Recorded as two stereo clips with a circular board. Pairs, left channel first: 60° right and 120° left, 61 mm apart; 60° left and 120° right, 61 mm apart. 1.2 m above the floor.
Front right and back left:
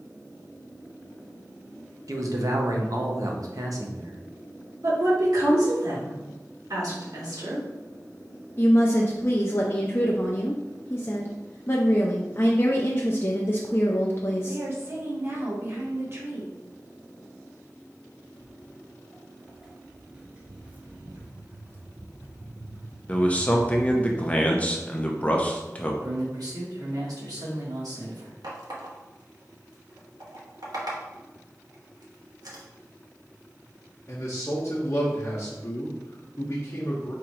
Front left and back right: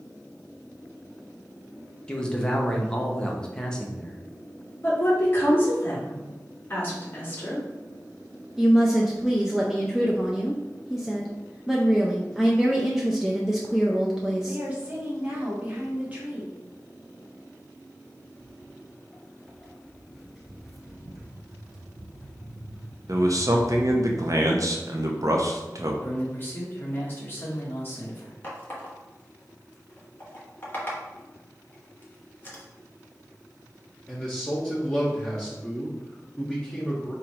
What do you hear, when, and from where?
2.1 s a man speaking: 135° left, 0.9 m
4.8 s a woman speaking: 120° left, 1.9 m
8.6 s a woman speaking: 40° right, 0.5 m
14.5 s a woman speaking: 170° left, 1.4 m
18.4 s footsteps: 15° right, 1.3 m; by 24.1 s 155° left, 2.5 m
23.1 s a man speaking: 125° right, 0.8 m
26.0 s a man speaking: 115° left, 1.6 m
28.4 s a running tap: 120° left, 1.1 m
34.1 s a man speaking: 15° right, 0.9 m